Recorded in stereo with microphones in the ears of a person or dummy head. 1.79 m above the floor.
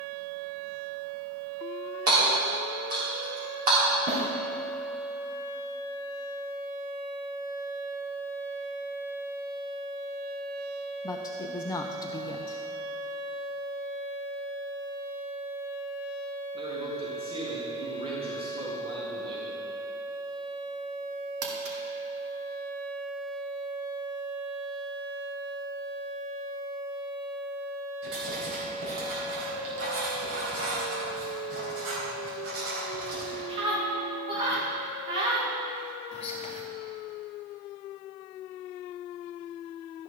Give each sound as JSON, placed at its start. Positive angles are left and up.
{"t": 2.1, "sound": "hammering", "side_deg": -50, "distance_m": 3.0}
{"t": 4.1, "sound": "a snare drum", "side_deg": -40, "distance_m": 4.0}
{"t": 11.0, "sound": "a woman speaking", "side_deg": 20, "distance_m": 0.6}
{"t": 16.5, "sound": "a man speaking", "side_deg": -25, "distance_m": 3.0}
{"t": 21.4, "sound": "crumpling", "side_deg": -75, "distance_m": 1.7}
{"t": 28.0, "sound": "writing", "side_deg": -70, "distance_m": 4.5}
{"t": 33.5, "sound": "a scream", "side_deg": -30, "distance_m": 3.0}
{"t": 36.1, "sound": "whispering", "side_deg": 35, "distance_m": 1.3}